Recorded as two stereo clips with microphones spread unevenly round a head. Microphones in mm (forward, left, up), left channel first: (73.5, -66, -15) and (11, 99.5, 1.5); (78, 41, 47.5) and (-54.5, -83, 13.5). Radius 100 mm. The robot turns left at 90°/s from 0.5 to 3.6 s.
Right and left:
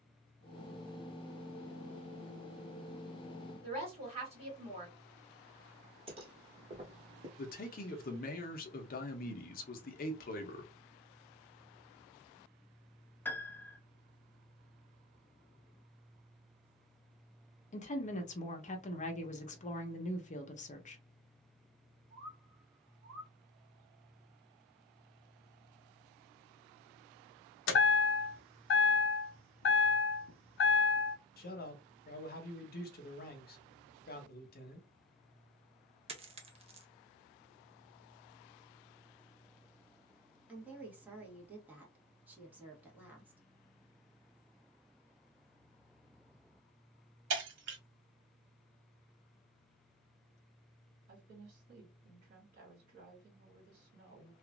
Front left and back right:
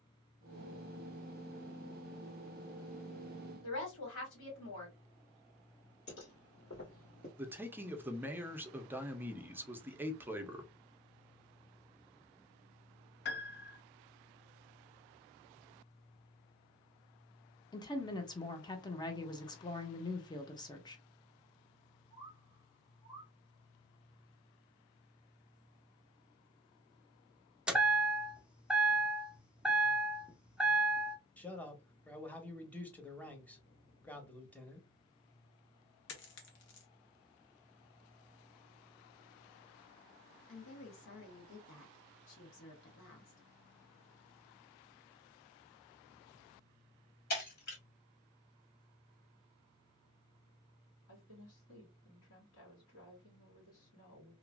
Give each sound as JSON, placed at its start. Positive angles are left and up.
{"t": 3.6, "sound": "a woman speaking", "azimuth_deg": 60, "distance_m": 1.9}
{"t": 6.1, "sound": "footsteps", "azimuth_deg": 60, "distance_m": 1.9}
{"t": 7.4, "sound": "a man speaking", "azimuth_deg": -70, "distance_m": 0.7}
{"t": 13.2, "sound": "a piano", "azimuth_deg": 5, "distance_m": 0.6}
{"t": 17.7, "sound": "a woman speaking", "azimuth_deg": -30, "distance_m": 0.8}
{"t": 22.1, "sound": "a bird", "azimuth_deg": 140, "distance_m": 1.0}
{"t": 27.7, "sound": "a chime", "azimuth_deg": -50, "distance_m": 0.7}
{"t": 31.4, "sound": "a man speaking", "azimuth_deg": -45, "distance_m": 1.0}
{"t": 36.1, "sound": "a dropped coin", "azimuth_deg": 60, "distance_m": 0.8}
{"t": 40.5, "sound": "a woman speaking", "azimuth_deg": 30, "distance_m": 1.4}
{"t": 47.3, "sound": "breaking glass", "azimuth_deg": 90, "distance_m": 1.3}
{"t": 51.1, "sound": "a woman speaking", "azimuth_deg": 65, "distance_m": 2.0}